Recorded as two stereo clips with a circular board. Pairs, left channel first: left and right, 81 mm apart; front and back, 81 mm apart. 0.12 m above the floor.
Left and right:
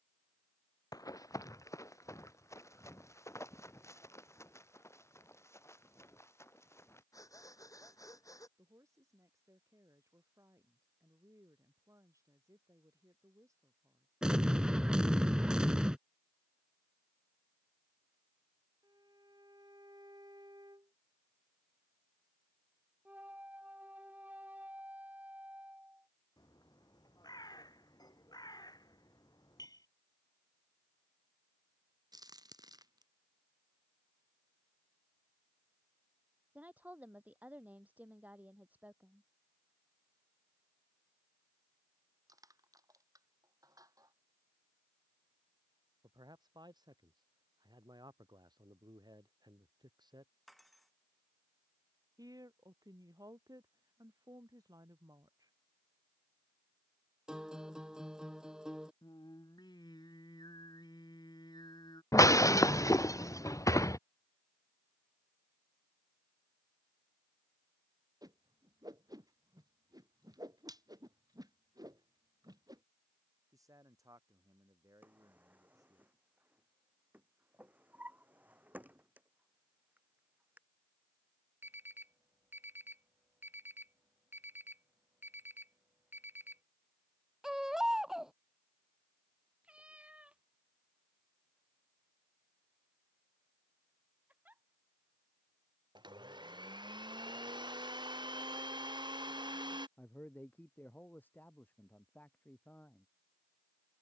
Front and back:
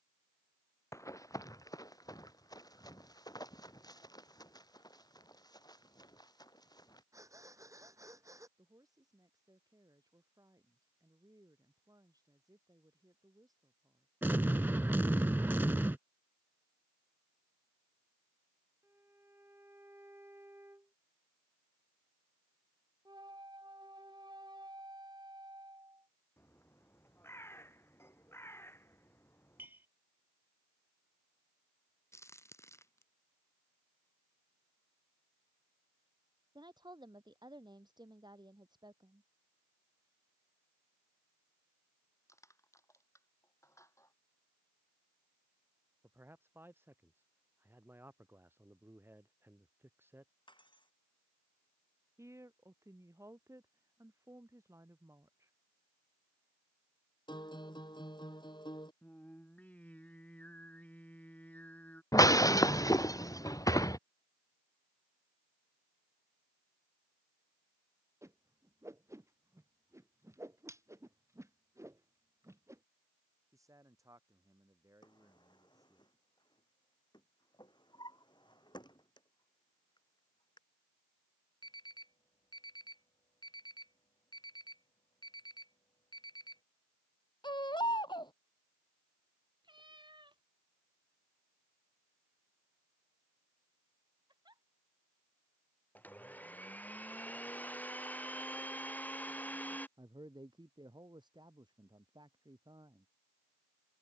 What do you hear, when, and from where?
0.9 s running footsteps: 50° left; by 7.0 s 35° left
7.1 s breathing: 135° left
8.6 s a woman speaking: 140° right
14.2 s an explosion: 155° right
18.8 s a violin: 120° right
23.1 s a flute: 155° right
26.4 s a bird: 60° left
29.6 s a clink: 120° left
32.1 s a crack: 55° right
36.5 s a woman speaking: 160° right
42.3 s crushing: 50° right
46.0 s a man speaking: 120° right
50.5 s cutlery clinking: straight ahead
52.2 s a woman speaking: 130° right
57.3 s a guitar: 10° right
59.0 s singing: 70° left
62.1 s breaking glass: 45° left
68.2 s a whoosh: 125° right
73.5 s a man speaking: 135° right
75.0 s a drawer: 20° right
81.6 s an alarm: 25° right
87.4 s a baby crying: 5° right
89.6 s a cat meowing: 165° right
94.3 s a giggle: 155° right
96.0 s a blender: 70° right
100.0 s a man speaking: 160° left